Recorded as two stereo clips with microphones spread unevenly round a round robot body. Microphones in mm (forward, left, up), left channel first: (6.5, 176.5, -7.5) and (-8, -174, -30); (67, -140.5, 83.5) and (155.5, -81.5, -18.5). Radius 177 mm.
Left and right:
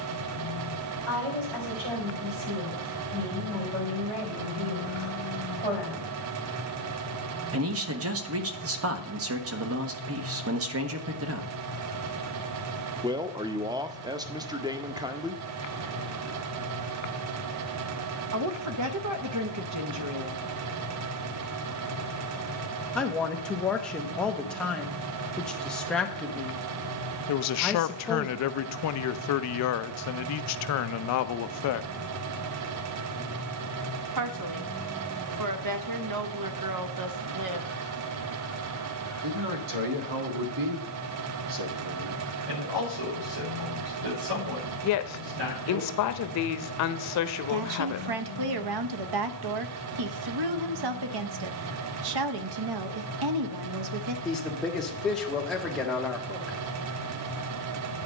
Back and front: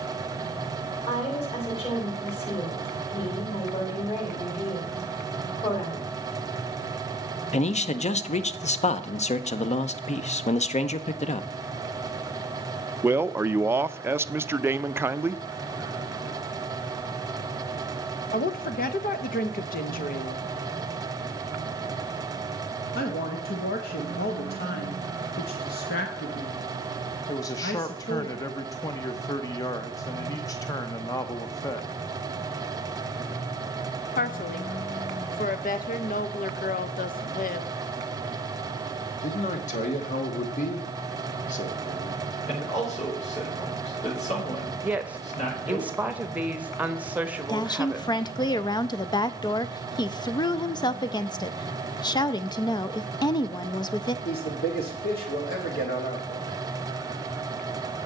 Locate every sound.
1.1 s a woman speaking: 110° right, 4.5 m
7.5 s a man speaking: 75° right, 0.8 m
13.0 s a man speaking: 15° right, 0.5 m
18.3 s a woman speaking: 120° right, 0.9 m
22.9 s a woman speaking: 175° left, 0.8 m
27.3 s a man speaking: 95° left, 0.5 m
34.2 s a woman speaking: 125° right, 0.8 m
39.2 s a man speaking: 125° right, 1.6 m
42.5 s a man speaking: 115° right, 3.5 m
44.8 s a woman speaking: 50° left, 0.8 m
47.5 s a woman speaking: 70° right, 0.6 m
54.2 s a man speaking: 175° left, 1.6 m